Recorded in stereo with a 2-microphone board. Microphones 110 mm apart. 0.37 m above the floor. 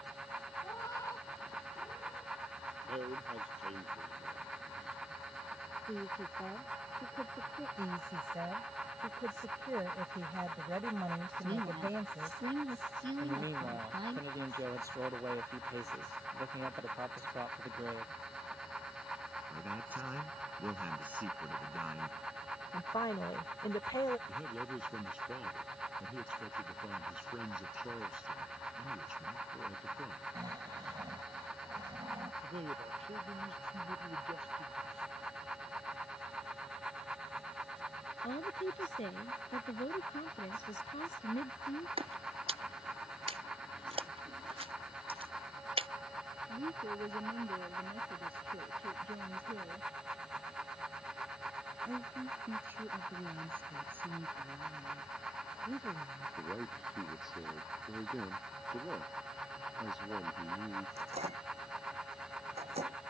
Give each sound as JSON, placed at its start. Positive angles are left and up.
{"t": 0.6, "sound": "a cat meowing", "side_deg": 30}
{"t": 2.9, "sound": "a man speaking", "side_deg": -85}
{"t": 5.9, "sound": "a woman speaking", "side_deg": 0}
{"t": 7.8, "sound": "a woman speaking", "side_deg": -30}
{"t": 11.4, "sound": "a woman speaking", "side_deg": -50}
{"t": 13.2, "sound": "a man speaking", "side_deg": -30}
{"t": 19.5, "sound": "a man speaking", "side_deg": -15}
{"t": 22.7, "sound": "a woman speaking", "side_deg": 40}
{"t": 24.3, "sound": "a man speaking", "side_deg": -10}
{"t": 30.4, "sound": "snoring", "side_deg": -40}
{"t": 32.4, "sound": "a man speaking", "side_deg": -75}
{"t": 38.2, "sound": "a woman speaking", "side_deg": 80}
{"t": 42.0, "sound": "footsteps", "side_deg": -60}
{"t": 46.5, "sound": "a woman speaking", "side_deg": -60}
{"t": 51.8, "sound": "a woman speaking", "side_deg": -20}
{"t": 56.4, "sound": "a man speaking", "side_deg": -5}
{"t": 61.0, "sound": "a microwave", "side_deg": -80}